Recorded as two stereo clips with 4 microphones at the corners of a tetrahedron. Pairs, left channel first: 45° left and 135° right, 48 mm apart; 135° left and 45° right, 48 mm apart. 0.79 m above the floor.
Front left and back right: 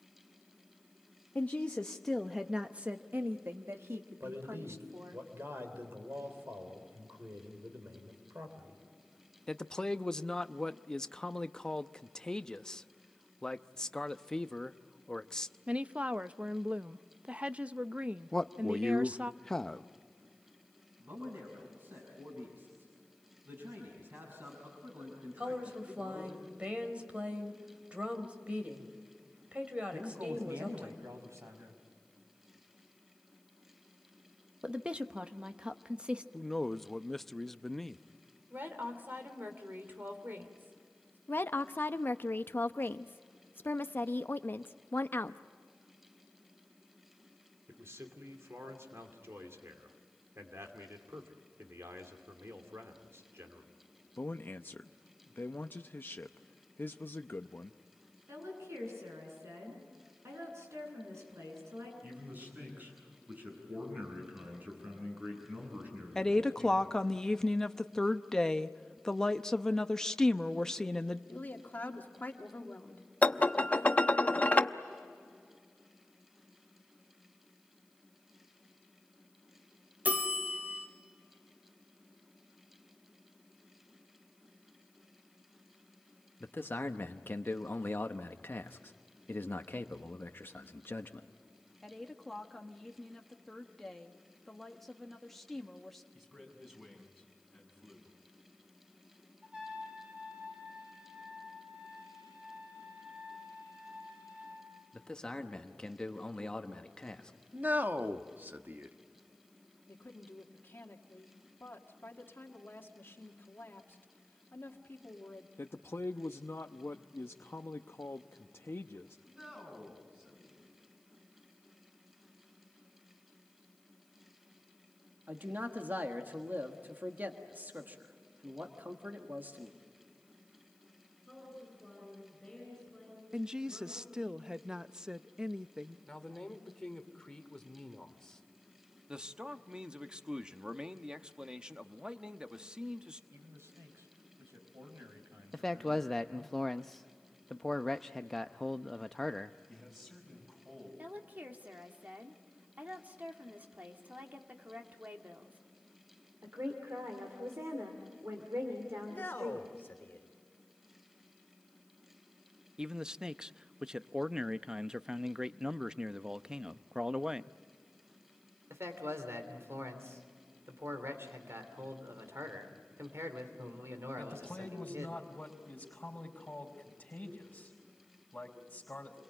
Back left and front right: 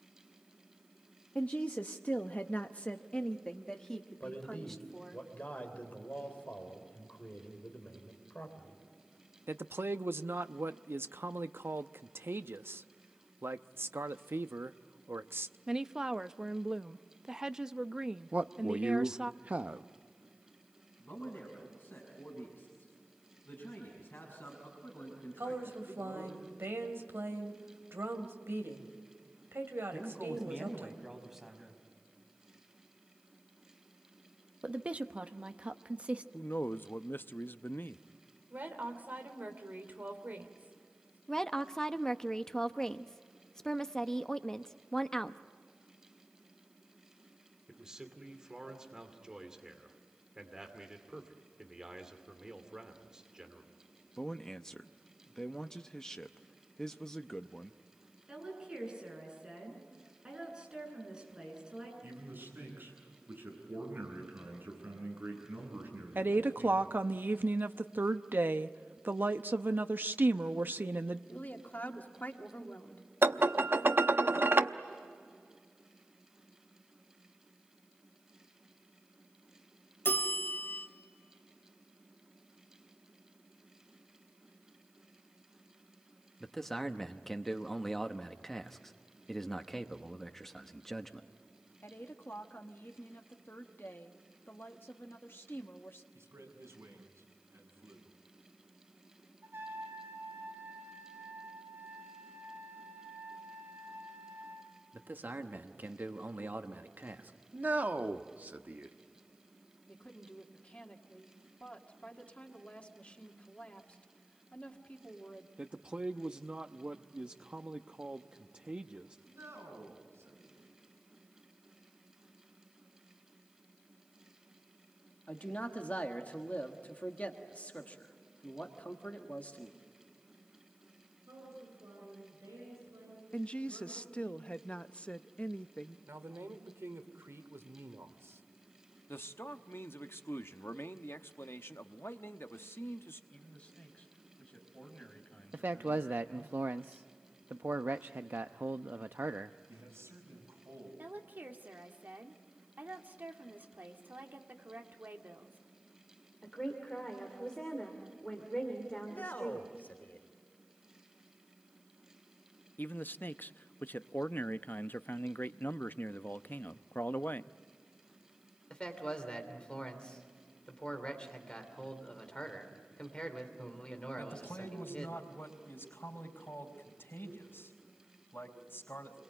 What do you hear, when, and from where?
1.4 s a woman speaking: 90° left, 1.0 m; by 5.2 s 140° right, 2 m
4.2 s a man speaking: 170° right, 4 m
9.5 s a man speaking: 30° right, 0.6 m
15.7 s a woman speaking: 105° right, 0.5 m
18.3 s a man speaking: 30° right, 0.7 m
21.0 s a man speaking: 170° right, 6 m
25.4 s a woman speaking: 70° right, 3 m
29.9 s a man speaking: 125° right, 4 m
34.6 s a woman speaking: 85° right, 1.0 m
36.3 s a man speaking: 130° left, 0.6 m
38.5 s a woman speaking: 90° right, 3 m
41.3 s a woman speaking: 65° left, 0.6 m
47.7 s a man speaking: 120° right, 2.5 m
54.2 s a man speaking: 70° left, 0.6 m
58.3 s a woman speaking: 115° right, 8 m
62.0 s a man speaking: 85° right, 9 m
66.2 s a woman speaking: 30° right, 0.7 m
71.3 s a woman speaking: 95° left, 2 m
73.2 s dishes clattering: 10° right, 0.7 m
80.0 s a bell: 170° left, 2.5 m
86.4 s a man speaking: 60° left, 1.0 m
91.8 s a woman speaking: 130° left, 1.2 m
96.1 s a man speaking: 50° right, 5.5 m
99.4 s a trumpet: 65° right, 4.5 m
104.9 s a man speaking: 25° right, 1.4 m
107.5 s a man speaking: 90° right, 1.3 m
109.9 s a woman speaking: 80° left, 1.9 m
115.6 s a man speaking: 20° left, 0.6 m
119.3 s a man speaking: 55° right, 8 m
125.3 s a man speaking: 175° right, 1.5 m
131.3 s a woman speaking: 40° right, 9 m
133.3 s a woman speaking: 165° left, 0.6 m
136.1 s a man speaking: 30° right, 2.0 m
139.1 s a man speaking: 155° left, 1.0 m
143.3 s a man speaking: 160° right, 4.5 m
145.5 s a man speaking: 40° right, 0.5 m
149.7 s a man speaking: 50° right, 6 m
151.0 s a woman speaking: 85° right, 2.0 m
156.4 s a woman speaking: 155° right, 3 m
159.1 s a man speaking: 90° left, 3 m
162.8 s a man speaking: 155° left, 0.5 m
168.7 s a man speaking: 155° right, 3 m
174.2 s a man speaking: 100° left, 4 m